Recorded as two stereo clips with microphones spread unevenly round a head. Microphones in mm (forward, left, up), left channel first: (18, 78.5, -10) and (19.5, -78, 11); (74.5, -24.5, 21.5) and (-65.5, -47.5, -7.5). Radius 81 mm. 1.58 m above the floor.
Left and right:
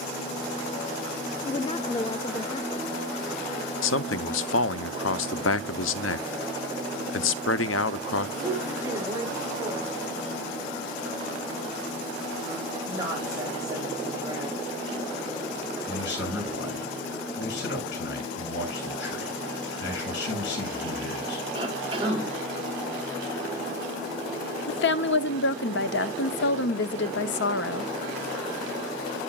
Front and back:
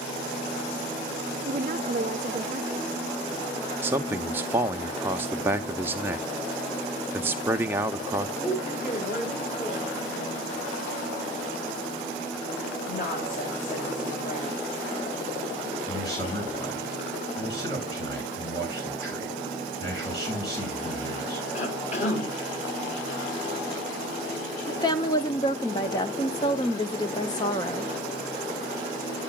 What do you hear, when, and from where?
1.4 s a woman speaking: 150° left, 0.5 m
3.8 s a man speaking: 110° left, 0.6 m
8.4 s a woman speaking: 20° right, 4 m
12.9 s a woman speaking: 20° right, 1.8 m
15.9 s a man speaking: 80° left, 5.5 m
21.6 s a cough: 30° right, 2.5 m
24.7 s a woman speaking: 75° left, 0.6 m